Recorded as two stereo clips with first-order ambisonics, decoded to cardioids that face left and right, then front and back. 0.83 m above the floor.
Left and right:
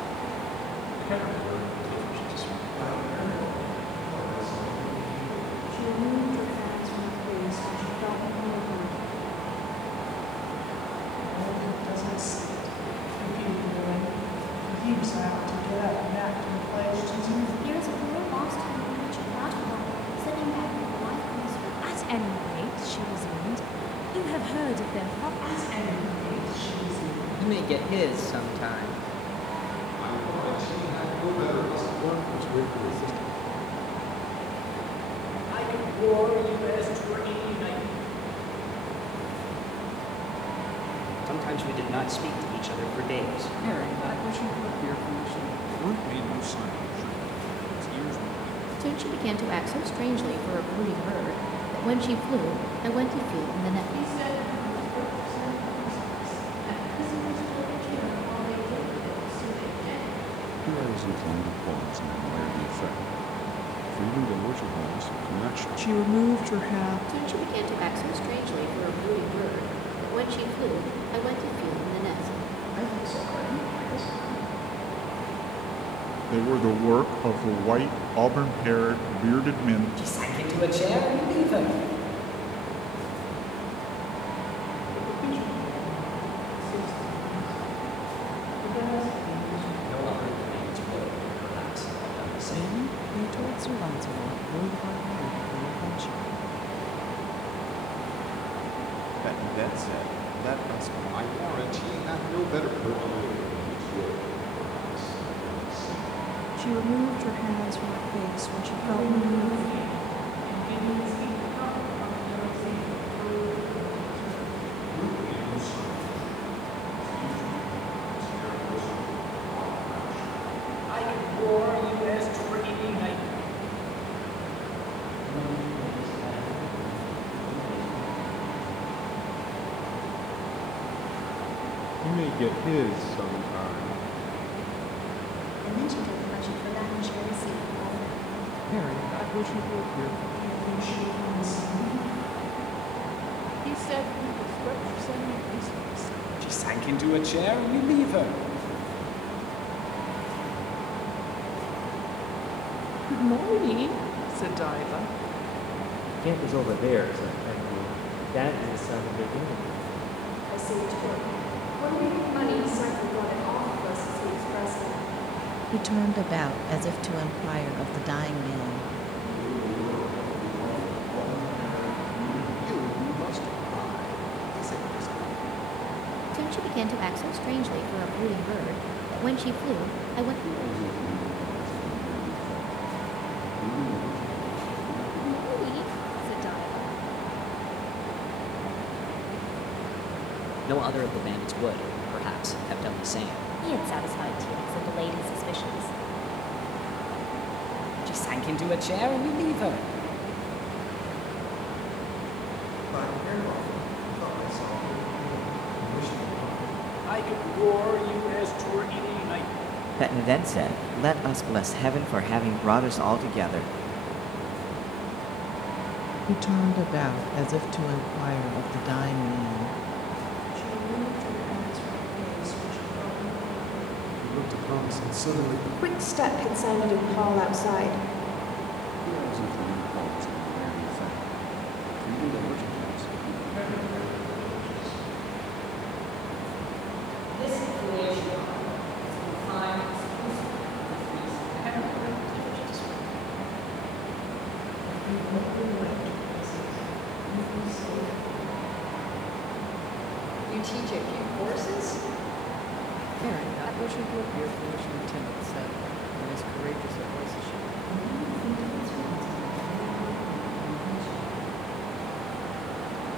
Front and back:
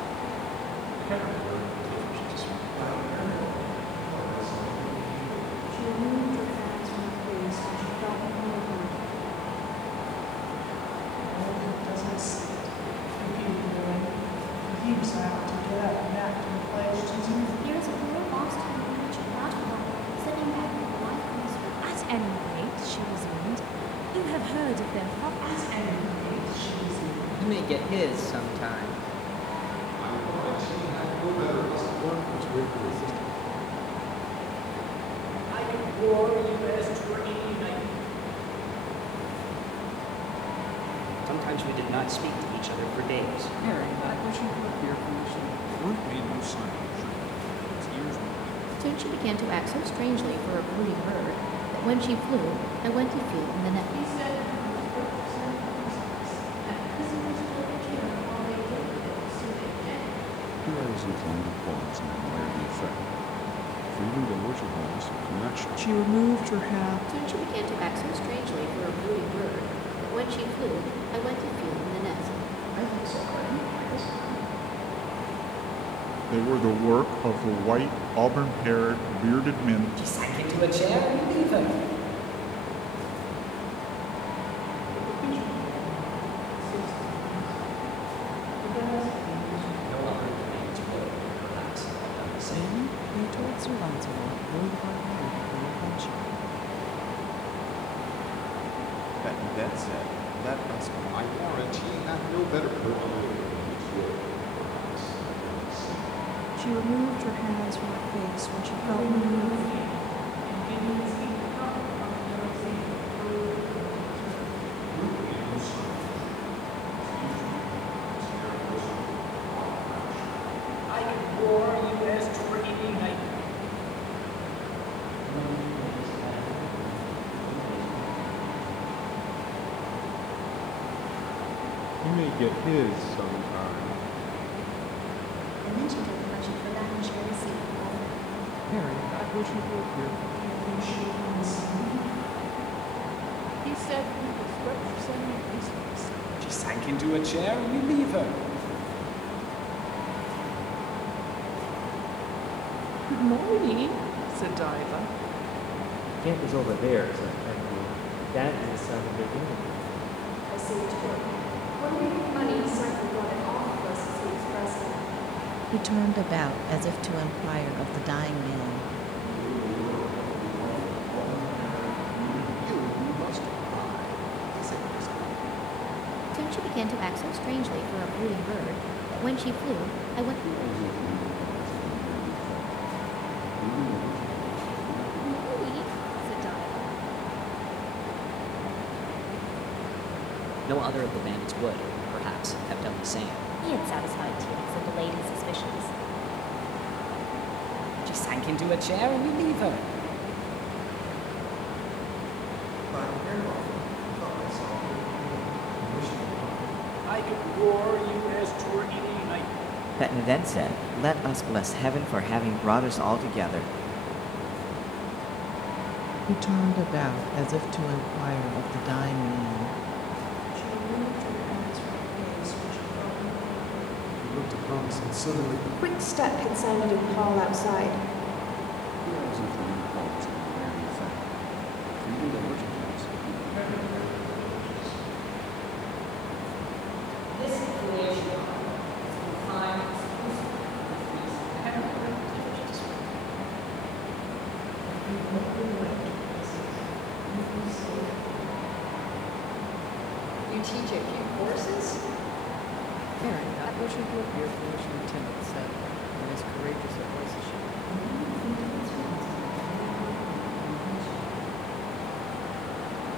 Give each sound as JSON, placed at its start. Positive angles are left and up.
{"t": 1.0, "sound": "a man speaking", "azimuth_deg": 130, "distance_m": 3.5}
{"t": 2.8, "sound": "a man speaking", "azimuth_deg": -175, "distance_m": 5.5}
{"t": 5.7, "sound": "a woman speaking", "azimuth_deg": 55, "distance_m": 1.7}
{"t": 11.2, "sound": "a woman speaking", "azimuth_deg": 45, "distance_m": 4.5}
{"t": 17.6, "sound": "a woman speaking", "azimuth_deg": 145, "distance_m": 2.5}
{"t": 21.8, "sound": "a woman speaking", "azimuth_deg": 160, "distance_m": 0.7}
{"t": 25.4, "sound": "a woman speaking", "azimuth_deg": -175, "distance_m": 6.0}
{"t": 27.4, "sound": "a man speaking", "azimuth_deg": 60, "distance_m": 1.1}
{"t": 30.0, "sound": "a man speaking", "azimuth_deg": 130, "distance_m": 10.0}
{"t": 32.0, "sound": "a man speaking", "azimuth_deg": 70, "distance_m": 2.0}
{"t": 35.5, "sound": "a man speaking", "azimuth_deg": 135, "distance_m": 4.0}
{"t": 41.3, "sound": "a man speaking", "azimuth_deg": -175, "distance_m": 2.0}
{"t": 43.6, "sound": "a man speaking", "azimuth_deg": 5, "distance_m": 1.7}
{"t": 45.7, "sound": "a man speaking", "azimuth_deg": -105, "distance_m": 0.8}
{"t": 48.8, "sound": "a woman speaking", "azimuth_deg": -155, "distance_m": 1.4}
{"t": 53.9, "sound": "a woman speaking", "azimuth_deg": -110, "distance_m": 7.5}
{"t": 60.7, "sound": "a man speaking", "azimuth_deg": -85, "distance_m": 0.6}
{"t": 65.8, "sound": "a woman speaking", "azimuth_deg": 35, "distance_m": 0.7}
{"t": 67.1, "sound": "a woman speaking", "azimuth_deg": -105, "distance_m": 2.0}
{"t": 72.8, "sound": "a man speaking", "azimuth_deg": -175, "distance_m": 1.6}
{"t": 76.3, "sound": "a man speaking", "azimuth_deg": -130, "distance_m": 0.6}
{"t": 80.0, "sound": "a man speaking", "azimuth_deg": 175, "distance_m": 4.0}
{"t": 85.0, "sound": "a woman speaking", "azimuth_deg": 50, "distance_m": 2.0}
{"t": 89.9, "sound": "a man speaking", "azimuth_deg": 145, "distance_m": 4.0}
{"t": 92.5, "sound": "a woman speaking", "azimuth_deg": 25, "distance_m": 0.6}
{"t": 99.2, "sound": "a man speaking", "azimuth_deg": -90, "distance_m": 1.2}
{"t": 101.1, "sound": "a man speaking", "azimuth_deg": -25, "distance_m": 1.8}
{"t": 102.8, "sound": "a man speaking", "azimuth_deg": -165, "distance_m": 2.5}
{"t": 106.6, "sound": "a woman speaking", "azimuth_deg": -125, "distance_m": 0.8}
{"t": 108.7, "sound": "a woman speaking", "azimuth_deg": -110, "distance_m": 9.0}
{"t": 114.8, "sound": "a man speaking", "azimuth_deg": 155, "distance_m": 8.0}
{"t": 120.9, "sound": "a man speaking", "azimuth_deg": -10, "distance_m": 4.0}
{"t": 125.3, "sound": "a man speaking", "azimuth_deg": -165, "distance_m": 5.0}
{"t": 132.0, "sound": "a man speaking", "azimuth_deg": 20, "distance_m": 0.7}
{"t": 135.6, "sound": "a woman speaking", "azimuth_deg": 135, "distance_m": 2.5}
{"t": 138.7, "sound": "a man speaking", "azimuth_deg": 70, "distance_m": 0.9}
{"t": 140.3, "sound": "a woman speaking", "azimuth_deg": 85, "distance_m": 9.5}
{"t": 143.6, "sound": "a woman speaking", "azimuth_deg": -140, "distance_m": 1.3}
{"t": 146.4, "sound": "a man speaking", "azimuth_deg": 85, "distance_m": 1.5}
{"t": 153.1, "sound": "a woman speaking", "azimuth_deg": 155, "distance_m": 1.0}
{"t": 156.2, "sound": "a man speaking", "azimuth_deg": 45, "distance_m": 1.0}
{"t": 160.5, "sound": "a woman speaking", "azimuth_deg": 65, "distance_m": 2.5}
{"t": 165.7, "sound": "a woman speaking", "azimuth_deg": -155, "distance_m": 0.5}
{"t": 169.2, "sound": "a man speaking", "azimuth_deg": -165, "distance_m": 6.5}
{"t": 172.6, "sound": "a man speaking", "azimuth_deg": 160, "distance_m": 2.0}
{"t": 176.3, "sound": "a woman speaking", "azimuth_deg": -95, "distance_m": 0.8}
{"t": 180.4, "sound": "a man speaking", "azimuth_deg": -10, "distance_m": 1.5}
{"t": 185.2, "sound": "a woman speaking", "azimuth_deg": 105, "distance_m": 0.6}
{"t": 190.7, "sound": "a man speaking", "azimuth_deg": 130, "distance_m": 0.8}
{"t": 193.6, "sound": "a woman speaking", "azimuth_deg": 30, "distance_m": 1.2}
{"t": 198.1, "sound": "a man speaking", "azimuth_deg": 180, "distance_m": 1.1}
{"t": 202.9, "sound": "a man speaking", "azimuth_deg": 105, "distance_m": 4.5}
{"t": 207.1, "sound": "a man speaking", "azimuth_deg": 145, "distance_m": 1.7}
{"t": 210.0, "sound": "a man speaking", "azimuth_deg": -95, "distance_m": 0.5}
{"t": 216.3, "sound": "a woman speaking", "azimuth_deg": 50, "distance_m": 0.6}
{"t": 220.5, "sound": "a woman speaking", "azimuth_deg": 0, "distance_m": 4.0}
{"t": 224.2, "sound": "a man speaking", "azimuth_deg": -80, "distance_m": 1.9}
{"t": 225.7, "sound": "a woman speaking", "azimuth_deg": 45, "distance_m": 2.5}
{"t": 229.1, "sound": "a man speaking", "azimuth_deg": -115, "distance_m": 1.5}
{"t": 233.4, "sound": "a man speaking", "azimuth_deg": 0, "distance_m": 4.5}
{"t": 237.3, "sound": "a man speaking", "azimuth_deg": -130, "distance_m": 8.0}
{"t": 241.6, "sound": "a man speaking", "azimuth_deg": -140, "distance_m": 5.0}
{"t": 244.8, "sound": "a woman speaking", "azimuth_deg": 85, "distance_m": 9.0}
{"t": 250.5, "sound": "a woman speaking", "azimuth_deg": 5, "distance_m": 3.0}
{"t": 253.2, "sound": "a man speaking", "azimuth_deg": -30, "distance_m": 1.1}
{"t": 257.8, "sound": "a woman speaking", "azimuth_deg": -90, "distance_m": 8.5}